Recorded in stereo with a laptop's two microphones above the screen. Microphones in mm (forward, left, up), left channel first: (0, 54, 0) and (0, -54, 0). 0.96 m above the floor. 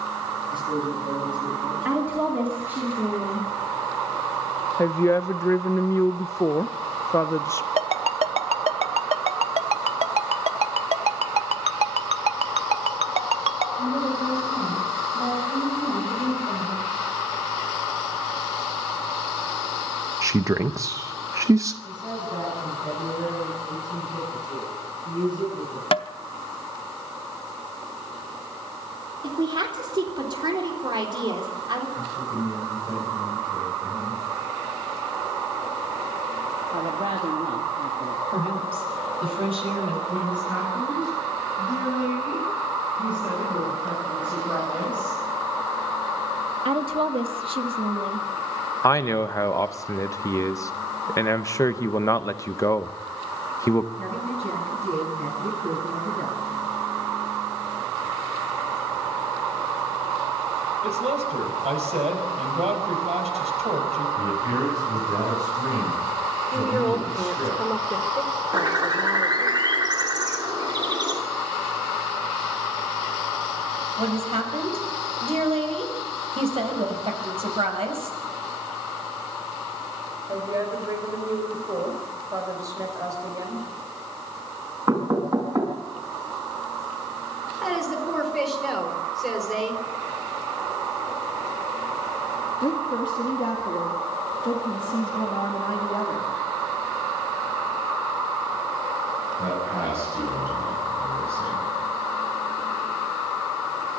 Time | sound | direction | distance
0.5 | a man speaking | 45° right (ahead or behind) | 9.5 m
1.9 | a woman speaking | 20° right (ahead or behind) | 2 m
4.8 | a woman speaking | 25° left (ahead or behind) | 0.6 m
7.8 | a ringtone | 75° right (ahead or behind) | 0.8 m
13.8 | a woman speaking | 25° right (ahead or behind) | 7.5 m
20.2 | a man speaking | 30° right (ahead or behind) | 0.5 m
21.8 | a man speaking | 45° right (ahead or behind) | 9 m
25.9 | tapping | 55° left (ahead or behind) | 0.6 m
29.2 | a woman speaking | 45° right (ahead or behind) | 3 m
32.0 | a man speaking | 30° right (ahead or behind) | 6 m
36.7 | a woman speaking | 70° right (ahead or behind) | 2.0 m
38.3 | a woman speaking | 55° right (ahead or behind) | 7 m
40.1 | a woman speaking | 10° right (ahead or behind) | 5.5 m
46.6 | a woman speaking | 60° right (ahead or behind) | 1.6 m
48.8 | a man speaking | 30° left (ahead or behind) | 0.9 m
54.0 | a woman speaking | 80° right | 8.5 m
60.8 | a man speaking | 80° right | 5 m
64.2 | a man speaking | 30° right (ahead or behind) | 8.5 m
66.5 | a woman speaking | 5° left (ahead or behind) | 2.5 m
68.5 | a bird | 40° right (ahead or behind) | 2.5 m
74.0 | a woman speaking | 60° right (ahead or behind) | 5 m
80.3 | a woman speaking | 30° right (ahead or behind) | 4.5 m
84.9 | knocking | 35° right (ahead or behind) | 6 m
87.6 | a woman speaking | centre (ahead or behind) | 3.5 m
92.6 | a woman speaking | 45° left (ahead or behind) | 2 m
99.4 | a man speaking | 20° right (ahead or behind) | 8.5 m